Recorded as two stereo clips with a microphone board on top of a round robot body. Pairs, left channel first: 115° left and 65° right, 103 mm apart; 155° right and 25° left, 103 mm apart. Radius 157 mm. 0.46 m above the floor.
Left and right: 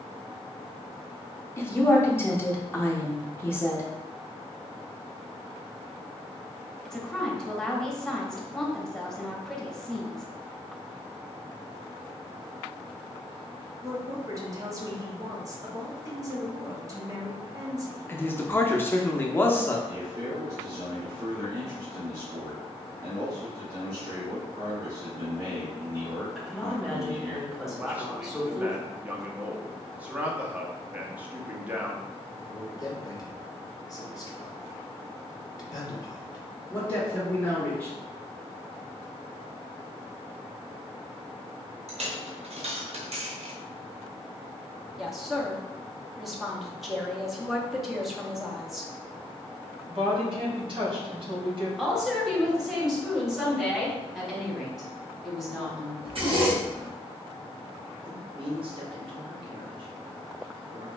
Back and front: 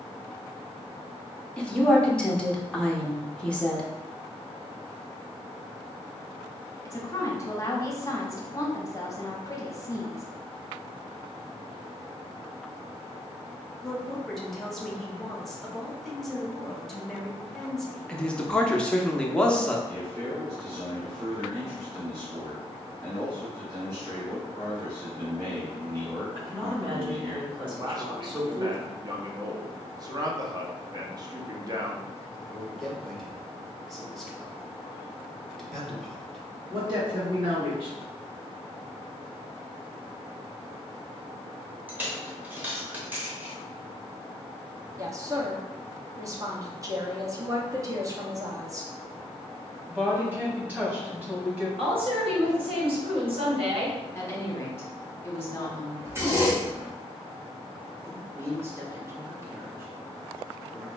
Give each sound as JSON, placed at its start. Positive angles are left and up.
{"t": 1.6, "sound": "a woman speaking", "azimuth_deg": 135, "distance_m": 0.9}
{"t": 6.8, "sound": "a woman speaking", "azimuth_deg": -165, "distance_m": 1.0}
{"t": 13.8, "sound": "a woman speaking", "azimuth_deg": -75, "distance_m": 1.2}
{"t": 18.1, "sound": "a man speaking", "azimuth_deg": 135, "distance_m": 0.8}
{"t": 19.9, "sound": "a man speaking", "azimuth_deg": -15, "distance_m": 1.6}
{"t": 26.4, "sound": "a woman speaking", "azimuth_deg": 20, "distance_m": 1.8}
{"t": 27.8, "sound": "a man speaking", "azimuth_deg": 0, "distance_m": 0.9}
{"t": 32.4, "sound": "a man speaking", "azimuth_deg": 115, "distance_m": 1.3}
{"t": 36.7, "sound": "a man speaking", "azimuth_deg": 35, "distance_m": 1.5}
{"t": 41.9, "sound": "a dropped coin", "azimuth_deg": -55, "distance_m": 0.9}
{"t": 45.0, "sound": "a woman speaking", "azimuth_deg": 20, "distance_m": 1.0}
{"t": 49.9, "sound": "a woman speaking", "azimuth_deg": -50, "distance_m": 1.8}
{"t": 51.8, "sound": "a woman speaking", "azimuth_deg": 20, "distance_m": 1.6}
{"t": 54.1, "sound": "a woman speaking", "azimuth_deg": -155, "distance_m": 1.2}
{"t": 56.0, "sound": "a zipper", "azimuth_deg": -45, "distance_m": 1.2}
{"t": 58.0, "sound": "a man speaking", "azimuth_deg": -40, "distance_m": 1.3}